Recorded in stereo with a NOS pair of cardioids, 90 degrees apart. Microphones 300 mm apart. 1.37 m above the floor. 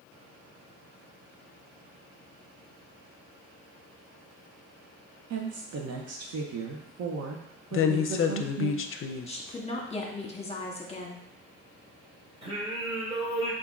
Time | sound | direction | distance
5.3 | a woman speaking | 60° right | 0.8 m
7.7 | a woman speaking | 45° left | 0.6 m
9.3 | a woman speaking | 20° left | 1.1 m
12.4 | singing | 20° right | 1.9 m